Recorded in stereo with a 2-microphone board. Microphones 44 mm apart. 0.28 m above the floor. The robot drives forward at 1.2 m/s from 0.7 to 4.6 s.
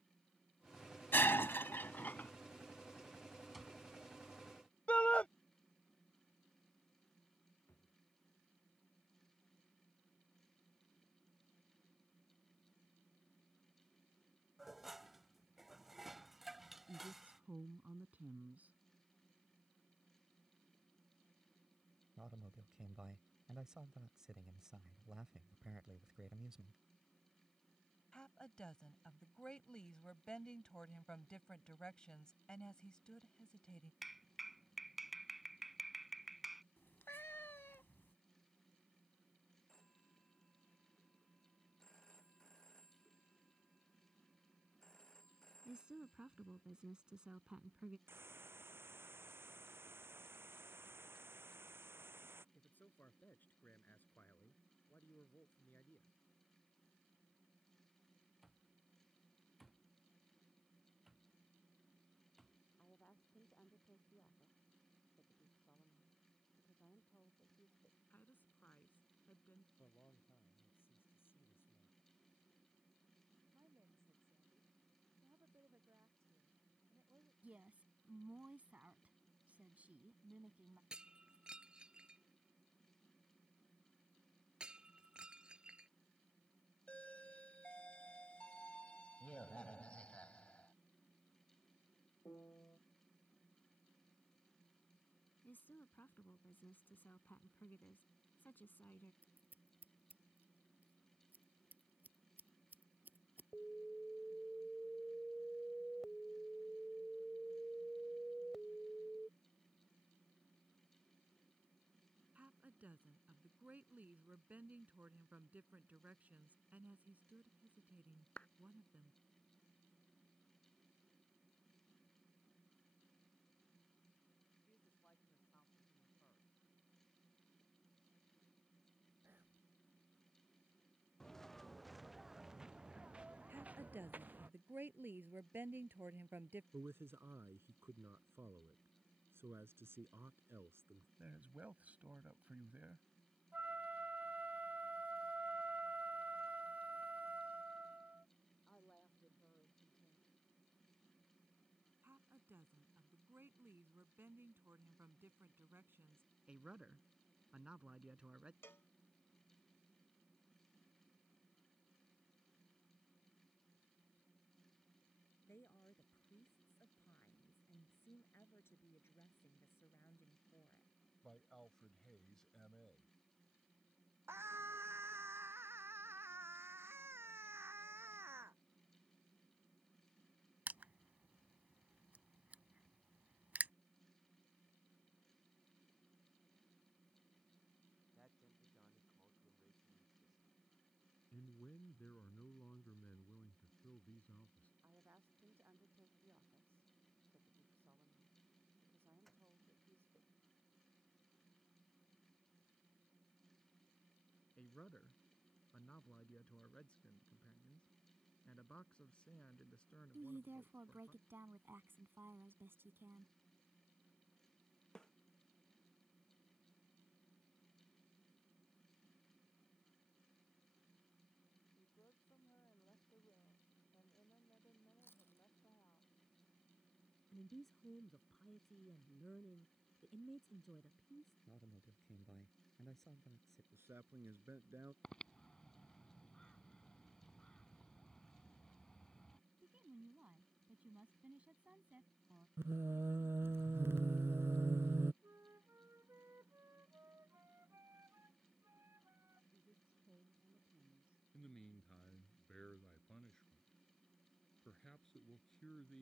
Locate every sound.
1.1 s breaking glass: 55° left (ahead or behind); by 2.3 s 35° left (ahead or behind)
3.5 s an alarm clock: 5° right (ahead or behind)
4.9 s a shout: 30° left (ahead or behind)
7.7 s a drawer: 65° left (ahead or behind)
14.6 s dishes clattering: 10° right (ahead or behind)
16.9 s a woman speaking: 40° right (ahead or behind)
22.2 s a man speaking: 15° right (ahead or behind)
28.1 s a woman speaking: 15° left (ahead or behind)
34.0 s a clap: centre (ahead or behind)
36.8 s a cat meowing: 55° left (ahead or behind)
39.7 s a phone ringing: 15° left (ahead or behind)
45.6 s a woman speaking: 20° right (ahead or behind)
48.1 s a hiss: 60° right (ahead or behind)
52.5 s a man speaking: 40° left (ahead or behind)
58.4 s an alarm clock: 5° right (ahead or behind)
62.8 s a woman speaking: 25° left (ahead or behind)
68.1 s a woman speaking: 50° left (ahead or behind)
69.8 s a man speaking: 55° left (ahead or behind)
73.5 s a woman speaking: 75° right (ahead or behind)
77.4 s a woman speaking: 30° right (ahead or behind)
80.9 s breaking glass: 25° right (ahead or behind)
86.9 s a doorbell: 25° left (ahead or behind)
92.2 s a piano: 65° left (ahead or behind)
95.4 s a woman speaking: 50° left (ahead or behind)
99.2 s scissors: 35° right (ahead or behind)
103.5 s an alarm: 5° left (ahead or behind)
112.3 s a woman speaking: 35° right (ahead or behind)
118.4 s a clap: 30° left (ahead or behind)
124.7 s a woman speaking: 35° left (ahead or behind)
129.2 s whispering: 50° right (ahead or behind)
131.2 s footsteps: 15° left (ahead or behind); by 134.5 s 40° right (ahead or behind)
133.5 s a woman speaking: 45° right (ahead or behind)
136.7 s a man speaking: 65° right (ahead or behind)
141.2 s a man speaking: 40° right (ahead or behind)
143.5 s a flute: 40° right (ahead or behind)
148.7 s a woman speaking: 15° left (ahead or behind)
152.0 s a woman speaking: 55° right (ahead or behind)
156.5 s a man speaking: 25° right (ahead or behind)
158.6 s a cowbell: 60° left (ahead or behind)
165.4 s a woman speaking: 70° left (ahead or behind)
171.2 s a man speaking: 10° left (ahead or behind)
174.3 s a scream: 60° right (ahead or behind)
180.7 s crushing: 45° right (ahead or behind)
188.2 s a man speaking: 5° right (ahead or behind)
191.3 s a man speaking: 30° left (ahead or behind)
194.8 s a woman speaking: 55° right (ahead or behind)
199.2 s a microwave: centre (ahead or behind)
204.6 s a man speaking: 25° left (ahead or behind)
210.1 s a woman speaking: 55° right (ahead or behind)
214.9 s a snare drum: 20° left (ahead or behind)
221.8 s a woman speaking: 75° left (ahead or behind)
225.0 s chewing: 60° left (ahead or behind)
227.3 s a woman speaking: centre (ahead or behind)
231.5 s a man speaking: 5° left (ahead or behind)
233.7 s a man speaking: 60° right (ahead or behind)
235.0 s breathing: 20° left (ahead or behind)
239.6 s a woman speaking: 35° right (ahead or behind)
242.6 s singing: 70° right (ahead or behind)
245.2 s a flute: 85° right
249.5 s a woman speaking: 30° right (ahead or behind)
251.3 s a man speaking: 10° left (ahead or behind)